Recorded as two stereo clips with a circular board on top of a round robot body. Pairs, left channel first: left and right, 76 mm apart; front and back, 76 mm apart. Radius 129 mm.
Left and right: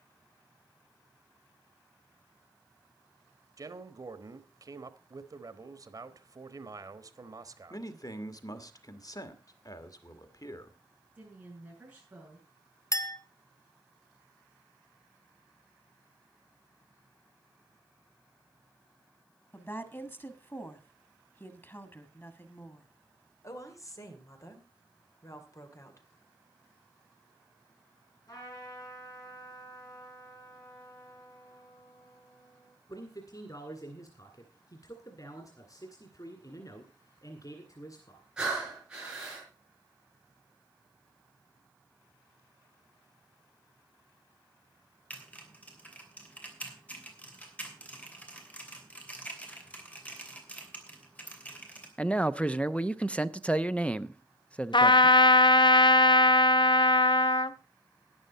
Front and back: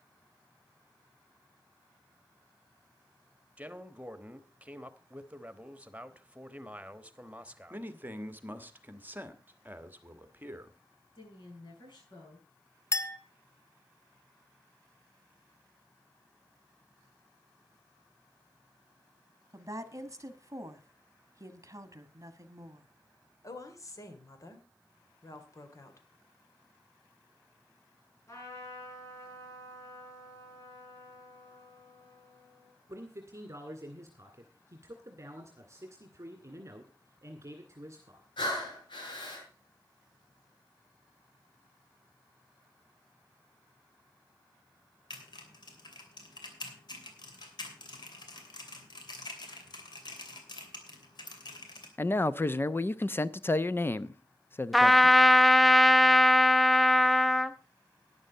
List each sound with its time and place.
3.6 s a man speaking: 110° right, 1.3 m
7.7 s a man speaking: 120° left, 1.5 m
11.2 s a woman speaking: 15° right, 8.5 m
12.9 s a clink: 45° left, 0.9 m
19.5 s a woman speaking: 140° left, 1.6 m
23.4 s a woman speaking: 45° left, 2.5 m
28.3 s a trumpet: 50° left, 4.5 m
32.9 s a man speaking: 130° left, 2.0 m
38.4 s breathing: 10° right, 6.5 m
45.1 s typing on a keyboard: 20° left, 3 m
52.0 s a man speaking: 30° left, 0.8 m
54.7 s a trumpet: 90° left, 0.5 m